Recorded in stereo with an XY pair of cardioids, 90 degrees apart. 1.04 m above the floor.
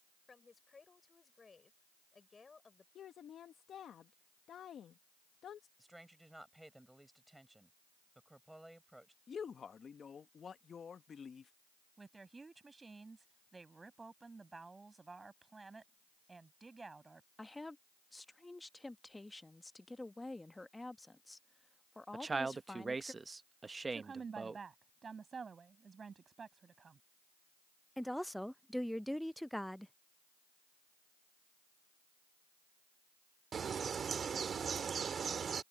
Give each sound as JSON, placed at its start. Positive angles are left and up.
{"t": 0.3, "sound": "a woman speaking", "azimuth_deg": 35}
{"t": 3.0, "sound": "a woman speaking", "azimuth_deg": 70}
{"t": 5.8, "sound": "a woman speaking", "azimuth_deg": -5}
{"t": 9.3, "sound": "a man speaking", "azimuth_deg": 50}
{"t": 12.0, "sound": "a woman speaking", "azimuth_deg": -25}
{"t": 17.4, "sound": "a woman speaking", "azimuth_deg": 15}
{"t": 22.1, "sound": "a man speaking", "azimuth_deg": -30}
{"t": 23.9, "sound": "a woman speaking", "azimuth_deg": -40}
{"t": 28.0, "sound": "a woman speaking", "azimuth_deg": 5}
{"t": 33.5, "sound": "a bird", "azimuth_deg": -50}